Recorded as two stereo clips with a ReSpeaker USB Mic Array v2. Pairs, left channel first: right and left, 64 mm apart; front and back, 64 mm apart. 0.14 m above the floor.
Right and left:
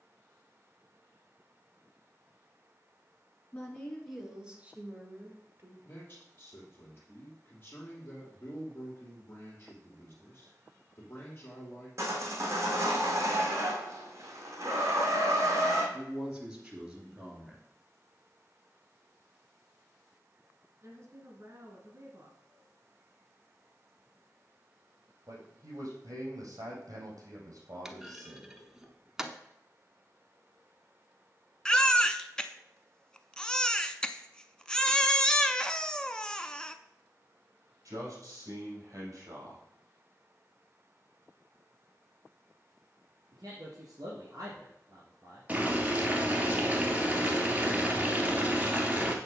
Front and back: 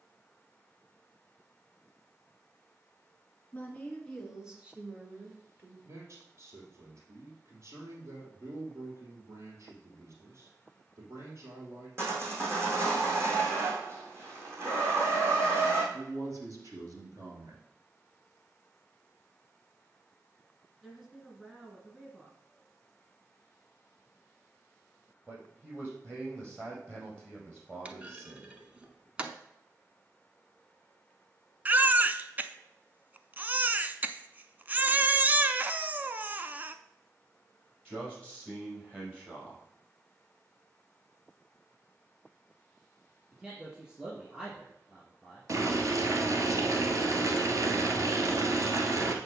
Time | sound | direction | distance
3.5 | a woman speaking | 45° right | 1.5 m
5.8 | a man speaking | 140° right | 3 m
12.0 | sawing | 130° left | 2.5 m
15.9 | a man speaking | 170° left | 3 m
20.8 | a woman speaking | 100° left | 2 m
25.3 | a man speaking | 120° left | 4 m
27.9 | a clunk | 160° left | 0.9 m
31.6 | a baby crying | 155° right | 0.5 m
37.9 | a man speaking | 125° left | 5 m
43.3 | a man speaking | 105° left | 4 m
45.5 | boiling | 155° left | 1.6 m